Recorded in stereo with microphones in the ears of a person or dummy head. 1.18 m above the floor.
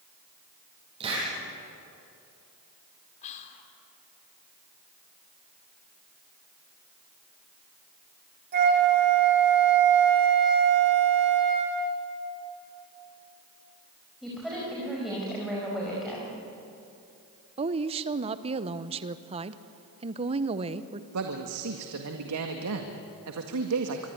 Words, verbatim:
He put it in her hand and ran away again. "Oh, you shall not be alone," she replied, and going away... Her struggling ceased and then began again, and for three days I could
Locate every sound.
1.0 s a hiss: 25° right (ahead or behind), 9 m
3.2 s whispering: 40° left (ahead or behind), 3.5 m
8.5 s a flute: 50° right (ahead or behind), 4 m
14.2 s a woman speaking: centre (ahead or behind), 5 m
17.6 s a woman speaking: 30° right (ahead or behind), 0.9 m
21.1 s a man speaking: 80° right, 1.8 m